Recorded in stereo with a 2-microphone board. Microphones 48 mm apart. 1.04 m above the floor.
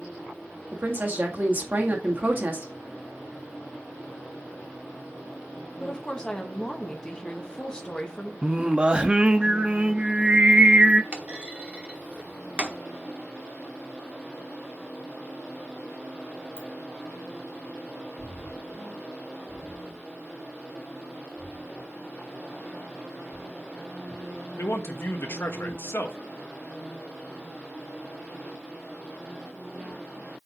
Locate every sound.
0.7 s a woman speaking: 40° right (ahead or behind), 1.8 m
5.8 s a woman speaking: 15° left (ahead or behind), 1.5 m
8.4 s singing: 25° right (ahead or behind), 0.6 m
11.1 s a clunk: 30° right (ahead or behind), 1.0 m
16.6 s a ringtone: 55° right (ahead or behind), 2.5 m
18.2 s breathing: 70° right (ahead or behind), 4 m
24.6 s a man speaking: 55° left (ahead or behind), 1.2 m